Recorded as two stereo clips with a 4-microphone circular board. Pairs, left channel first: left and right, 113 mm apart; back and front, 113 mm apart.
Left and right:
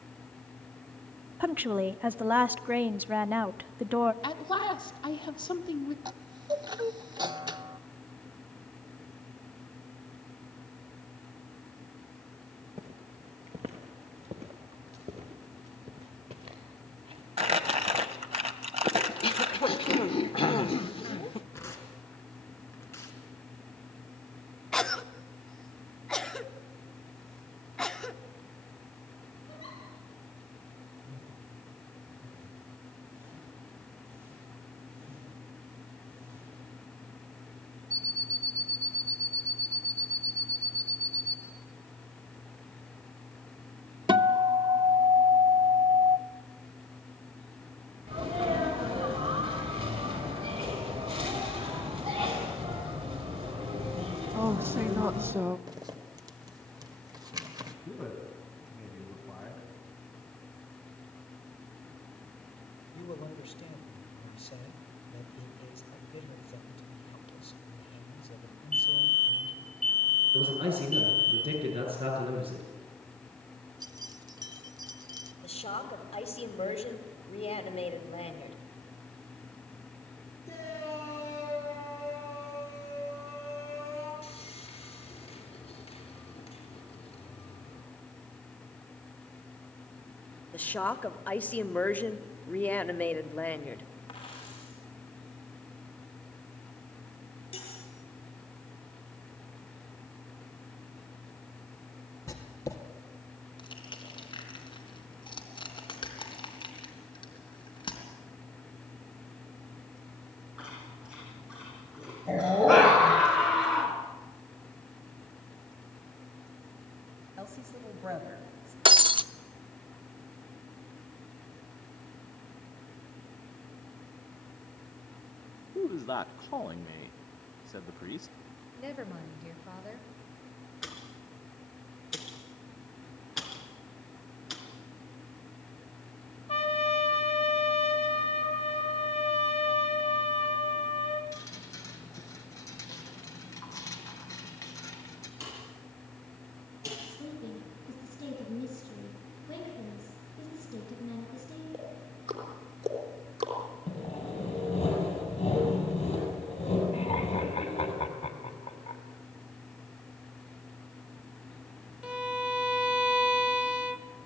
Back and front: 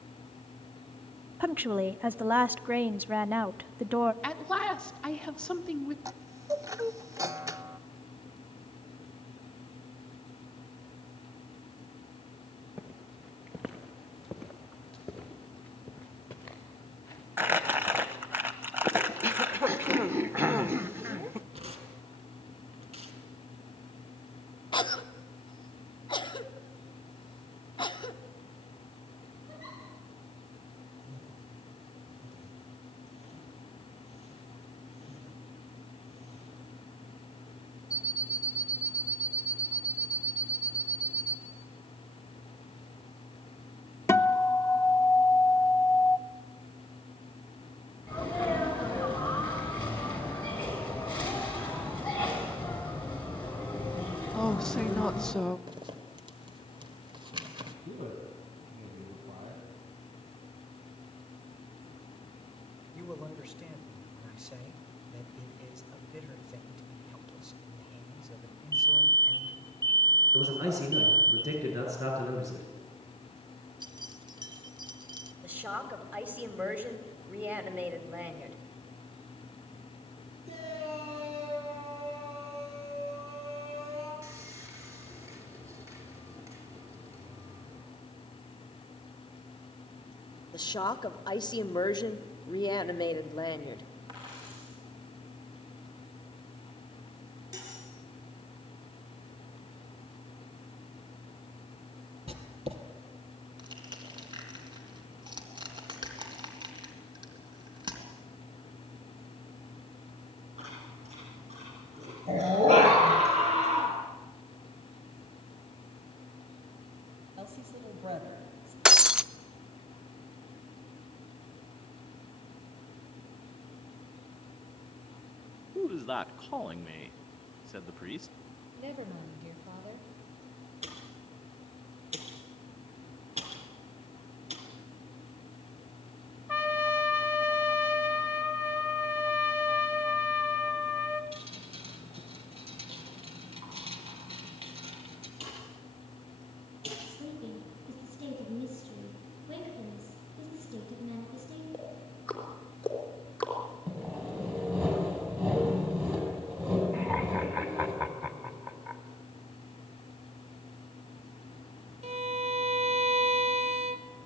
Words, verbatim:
Punctually, as the last grains ran out, the door... At last, I have something with... Say not so. You will understand me when I say that it is a bitter thing to be helpless in the hands of an insolent and... It was an icing up, but Dick did not stop to notice it. The shock of icy immersion reanimated Lanyard. The shock of icy immersion reanimated Lanyard. Elsie's little brother. Who's that calling me? Said the priest. Never mind, dear father. Sleeping is a state of mystery. Wakefulness is a state of manifestation.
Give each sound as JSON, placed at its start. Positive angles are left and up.
{"t": 1.4, "sound": "a woman speaking", "azimuth_deg": -45, "distance_m": 0.6}
{"t": 4.2, "sound": "a man speaking", "azimuth_deg": 100, "distance_m": 1.4}
{"t": 6.0, "sound": "a chime", "azimuth_deg": -55, "distance_m": 0.5}
{"t": 12.8, "sound": "footsteps", "azimuth_deg": -75, "distance_m": 3.0}
{"t": 17.4, "sound": "crumpling", "azimuth_deg": -70, "distance_m": 1.5}
{"t": 19.1, "sound": "throat clearing", "azimuth_deg": 65, "distance_m": 1.1}
{"t": 21.5, "sound": "tearing paper", "azimuth_deg": 25, "distance_m": 3.0}
{"t": 24.7, "sound": "a cough", "azimuth_deg": 175, "distance_m": 0.9}
{"t": 29.5, "sound": "a giggle", "azimuth_deg": 50, "distance_m": 9.0}
{"t": 31.0, "sound": "a whoosh", "azimuth_deg": -20, "distance_m": 8.0}
{"t": 37.9, "sound": "an alarm clock", "azimuth_deg": -30, "distance_m": 2.0}
{"t": 44.1, "sound": "a guitar", "azimuth_deg": -120, "distance_m": 0.8}
{"t": 48.1, "sound": "a sneeze", "azimuth_deg": -105, "distance_m": 5.0}
{"t": 54.3, "sound": "a woman speaking", "azimuth_deg": -105, "distance_m": 0.6}
{"t": 55.7, "sound": "a zipper", "azimuth_deg": -40, "distance_m": 1.9}
{"t": 57.9, "sound": "a man speaking", "azimuth_deg": -5, "distance_m": 4.0}
{"t": 62.9, "sound": "a man speaking", "azimuth_deg": 85, "distance_m": 2.5}
{"t": 68.7, "sound": "a fire alarm", "azimuth_deg": -105, "distance_m": 9.0}
{"t": 70.3, "sound": "a man speaking", "azimuth_deg": -60, "distance_m": 9.0}
{"t": 73.8, "sound": "keys jangling", "azimuth_deg": -40, "distance_m": 1.2}
{"t": 75.4, "sound": "a woman speaking", "azimuth_deg": 75, "distance_m": 3.0}
{"t": 80.5, "sound": "a shout", "azimuth_deg": 25, "distance_m": 8.5}
{"t": 84.2, "sound": "sawing", "azimuth_deg": 65, "distance_m": 4.5}
{"t": 90.5, "sound": "a woman speaking", "azimuth_deg": 160, "distance_m": 1.1}
{"t": 94.1, "sound": "a dropped coin", "azimuth_deg": 45, "distance_m": 7.0}
{"t": 97.5, "sound": "cutlery clinking", "azimuth_deg": 55, "distance_m": 6.5}
{"t": 102.3, "sound": "writing", "azimuth_deg": 25, "distance_m": 3.0}
{"t": 103.6, "sound": "crushing", "azimuth_deg": 45, "distance_m": 3.5}
{"t": 110.6, "sound": "chewing", "azimuth_deg": -10, "distance_m": 9.5}
{"t": 112.7, "sound": "a scream", "azimuth_deg": 0, "distance_m": 7.5}
{"t": 117.4, "sound": "a woman speaking", "azimuth_deg": -25, "distance_m": 4.0}
{"t": 118.8, "sound": "breaking glass", "azimuth_deg": -80, "distance_m": 0.6}
{"t": 125.8, "sound": "a man speaking", "azimuth_deg": 95, "distance_m": 0.7}
{"t": 128.8, "sound": "a woman speaking", "azimuth_deg": 0, "distance_m": 2.5}
{"t": 130.8, "sound": "a pop", "azimuth_deg": 0, "distance_m": 3.0}
{"t": 136.5, "sound": "a trumpet", "azimuth_deg": 75, "distance_m": 2.5}
{"t": 141.3, "sound": "dripping", "azimuth_deg": 30, "distance_m": 3.0}
{"t": 145.4, "sound": "a pop", "azimuth_deg": -30, "distance_m": 10.0}
{"t": 147.1, "sound": "a woman speaking", "azimuth_deg": 35, "distance_m": 9.5}
{"t": 151.7, "sound": "ticking", "azimuth_deg": -105, "distance_m": 3.5}
{"t": 153.9, "sound": "sawing", "azimuth_deg": 75, "distance_m": 7.5}
{"t": 156.9, "sound": "laughter", "azimuth_deg": 70, "distance_m": 3.5}
{"t": 162.0, "sound": "a violin", "azimuth_deg": -10, "distance_m": 1.1}